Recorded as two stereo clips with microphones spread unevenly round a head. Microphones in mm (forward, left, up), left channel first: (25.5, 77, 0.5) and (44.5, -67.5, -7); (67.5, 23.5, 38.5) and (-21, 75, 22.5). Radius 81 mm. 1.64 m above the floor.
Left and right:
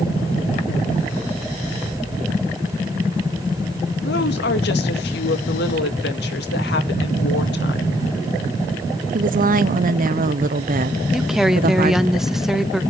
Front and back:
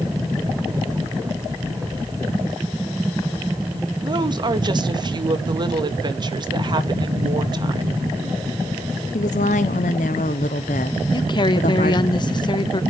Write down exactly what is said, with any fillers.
Those are just a few of the little adventures that happen in wartime. He was lying on a narrow little bed. You carry a very unnecessary burden.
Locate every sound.
4.0 s a woman speaking: 105° left, 2 m
9.1 s a woman speaking: 55° right, 0.9 m
11.1 s a woman speaking: 5° left, 1.4 m